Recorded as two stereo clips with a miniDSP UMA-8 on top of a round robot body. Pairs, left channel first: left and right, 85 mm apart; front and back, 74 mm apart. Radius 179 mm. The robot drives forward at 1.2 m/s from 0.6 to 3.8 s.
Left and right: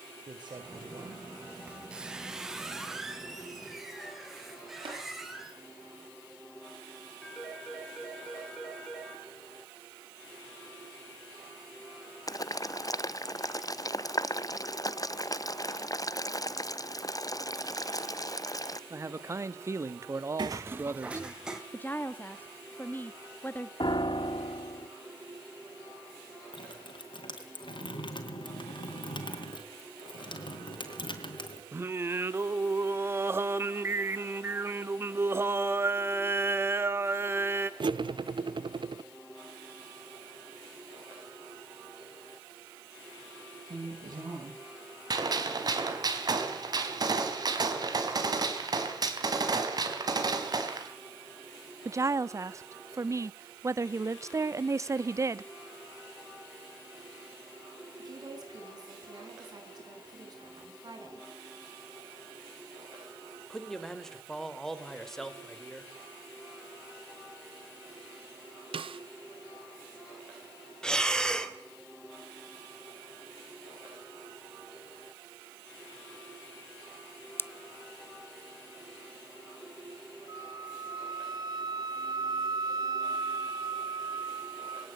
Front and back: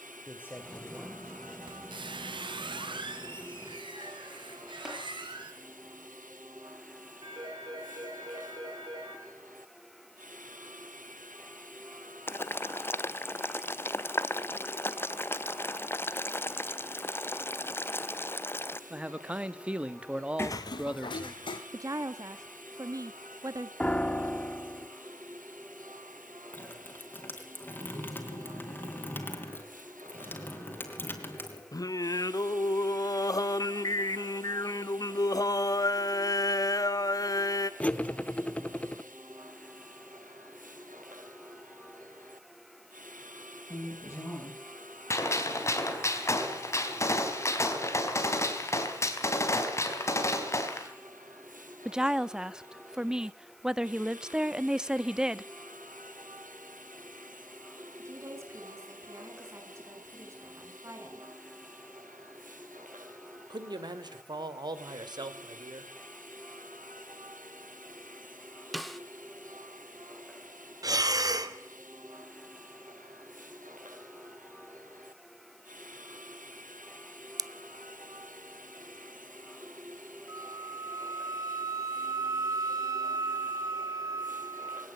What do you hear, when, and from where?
0.3 s a man speaking: 65° right, 3 m; by 1.6 s 90° right, 2.5 m
1.7 s a squeak: 165° right, 0.8 m; by 5.5 s 175° right, 3.5 m
4.8 s tapping: 95° right, 8.5 m
7.2 s a phone ringing: straight behind, 7 m
12.3 s boiling: 55° left, 1.0 m
18.9 s a man speaking: 115° right, 1.5 m
20.4 s footsteps: 55° right, 0.6 m; by 21.6 s 5° right, 2.0 m
21.7 s a woman speaking: 155° left, 1.1 m
23.8 s a piano: 75° left, 1.4 m
26.5 s dripping: 65° left, 3 m
31.7 s singing: 30° right, 1.1 m
37.8 s cutlery clinking: 70° right, 1.0 m
43.7 s a woman speaking: 55° right, 10 m
45.1 s a gunshot: 50° right, 4 m
51.9 s a woman speaking: 105° right, 0.9 m
58.0 s a woman speaking: 130° right, 6 m
63.5 s a man speaking: 175° left, 2.5 m
68.7 s a snare drum: 90° right, 1.2 m
70.8 s breathing: 170° left, 2 m
77.4 s a pop: 150° left, 0.6 m
80.3 s a flute: 135° right, 0.6 m